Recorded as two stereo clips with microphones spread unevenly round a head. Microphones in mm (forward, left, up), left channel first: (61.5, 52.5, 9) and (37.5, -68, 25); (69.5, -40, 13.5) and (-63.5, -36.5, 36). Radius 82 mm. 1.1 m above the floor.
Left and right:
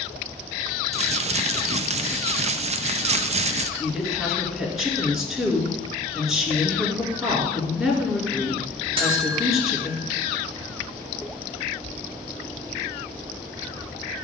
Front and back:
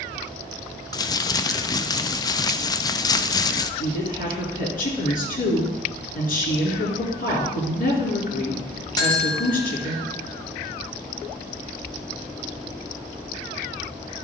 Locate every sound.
0.9 s crumpling: 65° right, 0.5 m
3.8 s a woman speaking: 15° right, 3 m
9.0 s a buzzer: 65° right, 1.8 m